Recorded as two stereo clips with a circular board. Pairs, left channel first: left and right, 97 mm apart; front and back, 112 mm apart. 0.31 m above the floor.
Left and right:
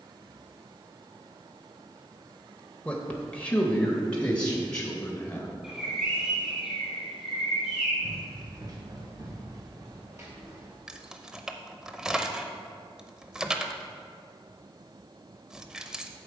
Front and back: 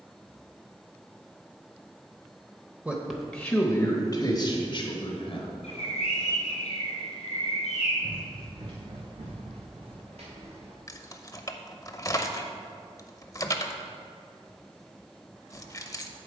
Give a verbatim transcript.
What peculiar tastes you children have.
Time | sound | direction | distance
2.9 | a man speaking | 130° left | 0.9 m
5.6 | a bird | 10° right | 3 m
8.0 | running footsteps | 135° right | 2.5 m
10.9 | keys jangling | 15° right | 0.6 m